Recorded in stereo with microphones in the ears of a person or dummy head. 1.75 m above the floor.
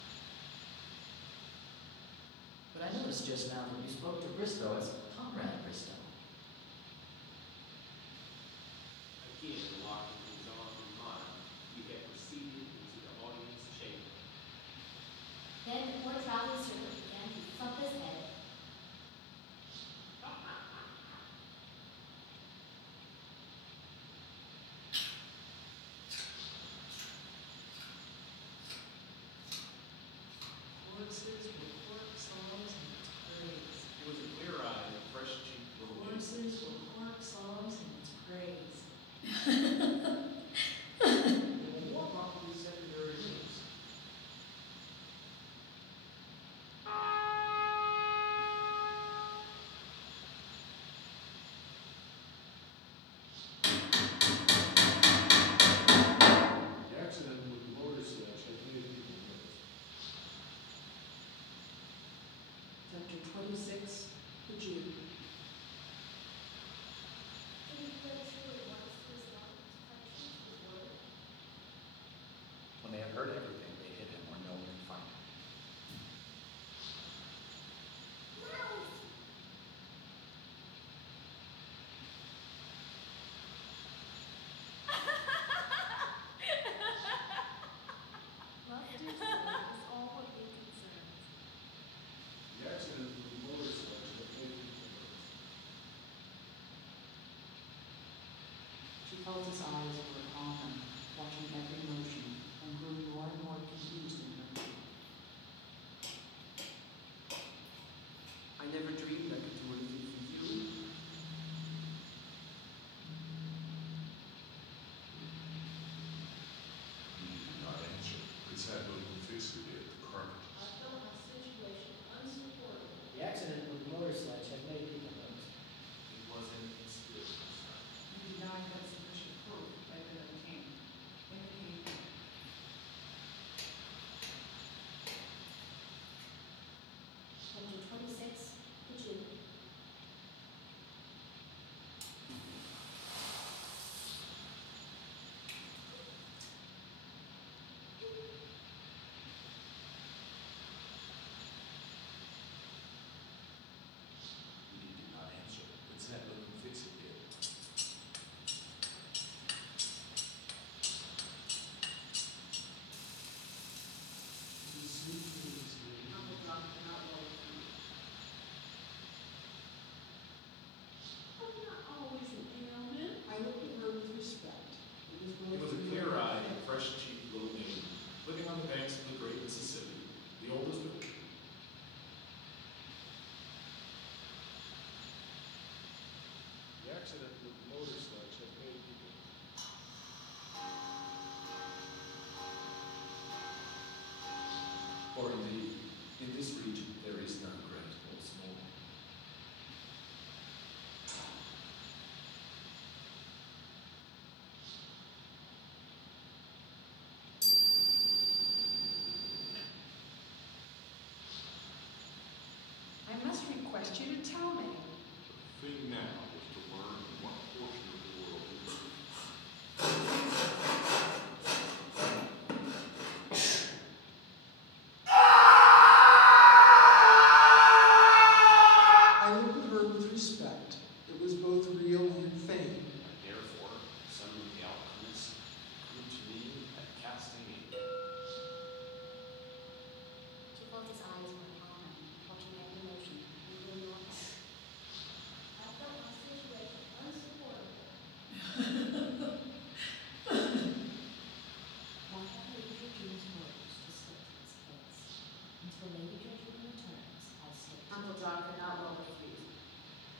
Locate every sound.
2.7 s a man speaking: 65° right (ahead or behind), 0.6 m; by 6.1 s 5° right (ahead or behind), 2.5 m
9.2 s a man speaking: 5° left (ahead or behind), 1.3 m
15.7 s a woman speaking: 40° left (ahead or behind), 1.4 m
20.2 s laughter: 25° left (ahead or behind), 0.5 m
24.9 s chewing: 35° right (ahead or behind), 1.3 m
30.6 s a woman speaking: 80° right, 0.8 m
34.0 s a man speaking: 10° left (ahead or behind), 1.3 m
35.7 s a woman speaking: 5° right (ahead or behind), 2.0 m
39.2 s a giggle: 65° left (ahead or behind), 0.6 m
41.6 s a man speaking: 25° right (ahead or behind), 2.0 m
46.9 s a trumpet: 55° left (ahead or behind), 0.7 m
53.6 s hammering: 25° left (ahead or behind), 1.2 m
56.8 s a man speaking: 10° right (ahead or behind), 1.1 m
62.9 s a woman speaking: 50° right (ahead or behind), 0.5 m
67.7 s a woman speaking: 15° right (ahead or behind), 1.1 m
72.8 s a man speaking: 5° left (ahead or behind), 0.7 m
75.9 s a thud: centre (ahead or behind), 1.5 m
78.3 s a child speaking: 40° right (ahead or behind), 0.9 m
84.9 s laughter: 10° left (ahead or behind), 0.5 m
88.6 s a woman speaking: 50° left (ahead or behind), 0.6 m
92.5 s a man speaking: 15° left (ahead or behind), 1.7 m
99.0 s a woman speaking: 20° right (ahead or behind), 0.6 m
104.5 s chopping: 35° left (ahead or behind), 1.5 m
108.6 s a woman speaking: 70° left (ahead or behind), 0.6 m
110.9 s a phone buzzing: 15° left (ahead or behind), 0.8 m
117.2 s a man speaking: 50° left (ahead or behind), 1.1 m
120.5 s a woman speaking: 55° left (ahead or behind), 1.2 m
123.1 s a man speaking: 15° right (ahead or behind), 1.6 m
126.1 s a man speaking: 20° right (ahead or behind), 1.0 m
128.1 s a woman speaking: 15° left (ahead or behind), 1.3 m
131.9 s chopping: 15° left (ahead or behind), 1.0 m
137.5 s a woman speaking: 25° right (ahead or behind), 1.4 m
142.0 s a splash: 55° right (ahead or behind), 0.8 m
148.0 s a cowbell: 10° left (ahead or behind), 1.9 m
154.7 s a man speaking: 50° right (ahead or behind), 0.6 m
157.3 s scissors: 35° left (ahead or behind), 0.5 m
162.9 s frying: 5° left (ahead or behind), 0.6 m
164.6 s a man speaking: 20° right (ahead or behind), 1.9 m
166.1 s a woman speaking: 45° right (ahead or behind), 1.2 m
171.4 s a woman speaking: 5° left (ahead or behind), 1.2 m
173.3 s a woman speaking: 35° left (ahead or behind), 1.4 m
175.5 s a man speaking: 55° left (ahead or behind), 1.1 m
181.0 s a finger snap: 45° right (ahead or behind), 0.7 m
186.8 s a man speaking: 35° left (ahead or behind), 0.5 m
189.2 s ticking: 25° right (ahead or behind), 1.2 m
195.2 s a man speaking: 25° left (ahead or behind), 1.1 m
201.1 s a gunshot: 45° right (ahead or behind), 0.6 m
207.4 s a chime: 5° left (ahead or behind), 1.0 m
213.1 s a woman speaking: 65° left (ahead or behind), 0.8 m
215.3 s a man speaking: 30° left (ahead or behind), 0.7 m
218.7 s sawing: 25° left (ahead or behind), 0.5 m
223.3 s breathing: 15° left (ahead or behind), 0.9 m
225.1 s a scream: 50° right (ahead or behind), 0.9 m
229.2 s a woman speaking: 80° left, 0.8 m
233.0 s a man speaking: 15° right (ahead or behind), 0.6 m
237.7 s a clink: 25° right (ahead or behind), 1.9 m
240.6 s a woman speaking: 45° left (ahead or behind), 0.8 m
244.1 s breathing: 35° left (ahead or behind), 1.0 m
245.6 s a woman speaking: 5° right (ahead or behind), 1.5 m
248.3 s a giggle: centre (ahead or behind), 1.6 m
252.1 s a woman speaking: 10° left (ahead or behind), 1.1 m
257.9 s a woman speaking: 55° right (ahead or behind), 0.6 m